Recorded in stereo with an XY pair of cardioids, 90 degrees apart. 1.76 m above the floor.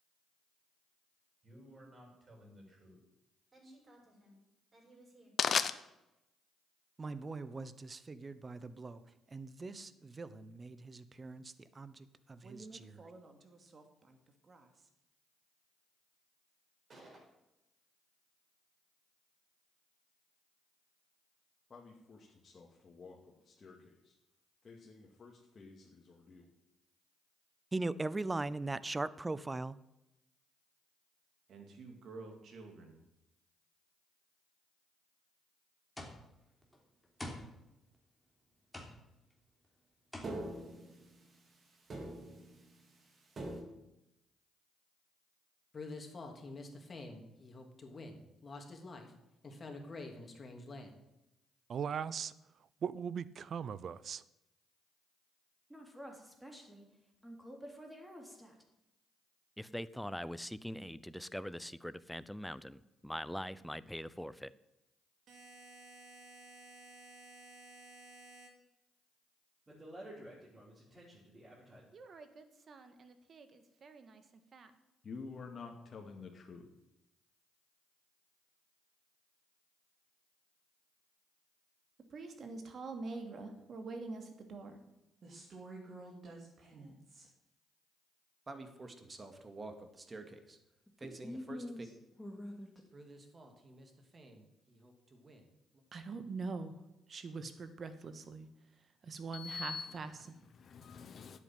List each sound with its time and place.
1.4 s a man speaking: 40° right, 7 m
3.5 s a woman speaking: 40° right, 7 m
5.4 s crushing: 50° left, 0.8 m
7.0 s a man speaking: 35° right, 1.0 m
12.4 s a woman speaking: 45° right, 2.5 m
16.9 s a gunshot: 45° right, 4.5 m
21.7 s a man speaking: 35° left, 2.5 m
27.7 s a man speaking: 20° right, 0.6 m
31.5 s a man speaking: 70° right, 3.5 m
36.0 s an alarm clock: straight ahead, 3 m
40.2 s tapping: 45° right, 3 m
45.7 s a man speaking: 35° left, 3 m
51.7 s a man speaking: 60° right, 0.6 m
55.7 s a woman speaking: 10° right, 3.5 m
59.6 s a man speaking: straight ahead, 0.6 m
65.3 s a buzzer: 70° right, 3.5 m
69.7 s a man speaking: 25° right, 5 m
71.9 s a woman speaking: 55° right, 1.8 m
75.0 s a man speaking: 45° left, 2 m
82.0 s a woman speaking: 60° right, 2.5 m
85.2 s a woman speaking: 50° right, 3.5 m
88.5 s a man speaking: 30° right, 2 m
90.9 s a woman speaking: 5° left, 2 m
92.9 s a man speaking: 40° right, 3 m
95.9 s a woman speaking: 50° right, 1.6 m
99.3 s a sliding door: 55° left, 1.0 m